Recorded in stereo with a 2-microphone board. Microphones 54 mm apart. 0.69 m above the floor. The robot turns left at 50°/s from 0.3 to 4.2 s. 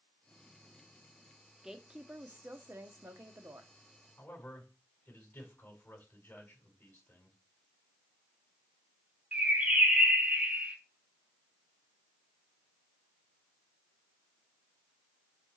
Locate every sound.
1.6 s a woman speaking: 10° right, 0.9 m; by 3.7 s 115° right, 0.9 m
4.2 s a man speaking: 30° left (ahead or behind), 4 m; by 7.4 s 35° left (ahead or behind), 4 m
9.3 s a bird: 30° right (ahead or behind), 1.2 m